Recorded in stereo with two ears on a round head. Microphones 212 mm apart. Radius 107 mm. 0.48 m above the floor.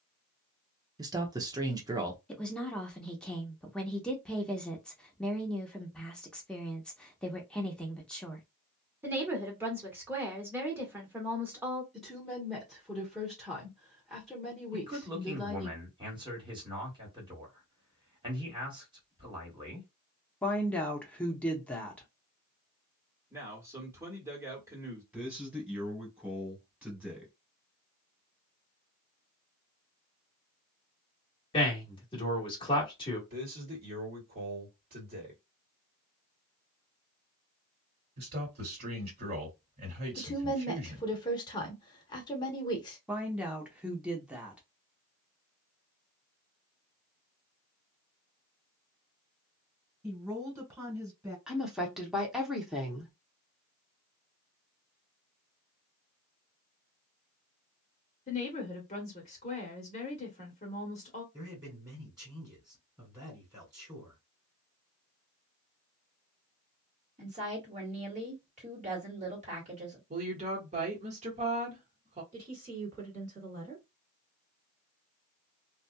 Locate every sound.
1.0 s a man speaking: 15° right (ahead or behind), 0.7 m
2.3 s a woman speaking: 5° left (ahead or behind), 0.7 m
9.0 s a woman speaking: 10° right (ahead or behind), 1.2 m
11.9 s a woman speaking: centre (ahead or behind), 1.1 m
14.7 s a man speaking: 20° right (ahead or behind), 1.6 m
20.4 s a woman speaking: 5° left (ahead or behind), 0.8 m
23.3 s a man speaking: 15° right (ahead or behind), 1.4 m
25.1 s a man speaking: 5° right (ahead or behind), 1.8 m
31.5 s a man speaking: 20° left (ahead or behind), 1.3 m
33.3 s a man speaking: 40° right (ahead or behind), 1.8 m
38.2 s a man speaking: 45° right (ahead or behind), 1.8 m
40.2 s a woman speaking: 20° left (ahead or behind), 0.9 m
43.1 s a woman speaking: 5° right (ahead or behind), 0.8 m
50.0 s a woman speaking: 5° right (ahead or behind), 1.7 m
51.5 s a woman speaking: centre (ahead or behind), 0.8 m
58.3 s a woman speaking: 30° left (ahead or behind), 1.0 m
61.3 s a man speaking: 5° right (ahead or behind), 1.7 m
67.2 s a woman speaking: 30° right (ahead or behind), 1.4 m
70.1 s a woman speaking: 30° right (ahead or behind), 1.2 m
72.3 s a woman speaking: 30° right (ahead or behind), 1.9 m